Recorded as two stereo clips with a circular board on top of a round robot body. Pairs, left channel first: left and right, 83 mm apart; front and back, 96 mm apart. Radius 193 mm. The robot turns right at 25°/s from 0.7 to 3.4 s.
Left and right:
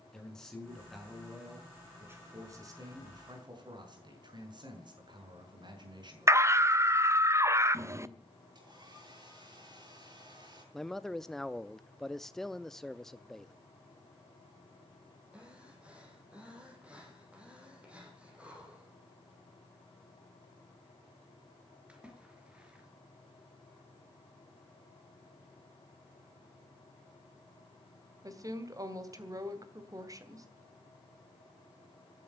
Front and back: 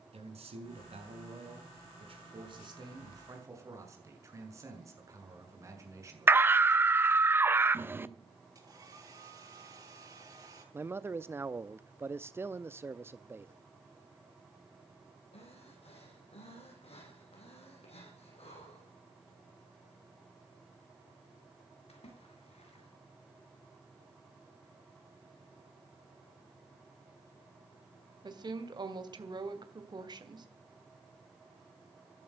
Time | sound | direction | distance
0.1 | a man speaking | 170° left | 6 m
6.3 | a scream | 120° right | 1.5 m
8.6 | a hair dryer | 125° right | 10 m
10.7 | a man speaking | 170° left | 0.9 m
15.3 | breathing | 15° right | 6.5 m
21.9 | a splash | 15° right | 5 m
28.2 | a woman speaking | 135° right | 3 m